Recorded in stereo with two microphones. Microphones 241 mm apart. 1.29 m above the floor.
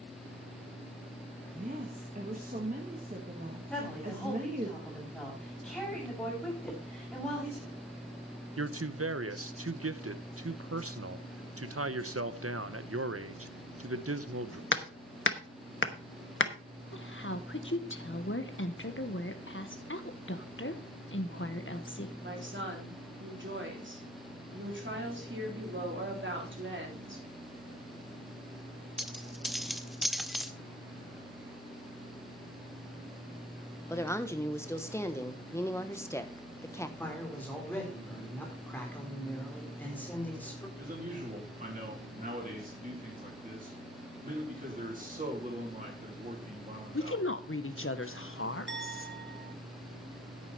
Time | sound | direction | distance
1.5 | a woman speaking | 35° right (ahead or behind) | 1.4 m
3.7 | a woman speaking | 5° left (ahead or behind) | 6.5 m
6.7 | dishes clattering | 10° left (ahead or behind) | 3.5 m
8.6 | a man speaking | 70° right (ahead or behind) | 0.9 m
14.7 | hammering | 50° left (ahead or behind) | 1.1 m
16.9 | a woman speaking | 55° left (ahead or behind) | 1.3 m
22.2 | a woman speaking | 50° right (ahead or behind) | 3.5 m
29.0 | a dropped coin | centre (ahead or behind) | 0.7 m
33.9 | a woman speaking | 10° left (ahead or behind) | 1.1 m
37.0 | a man speaking | 5° left (ahead or behind) | 4 m
40.8 | a man speaking | 35° right (ahead or behind) | 3 m
46.9 | a woman speaking | 60° left (ahead or behind) | 1.0 m
48.7 | a clink | 50° right (ahead or behind) | 1.0 m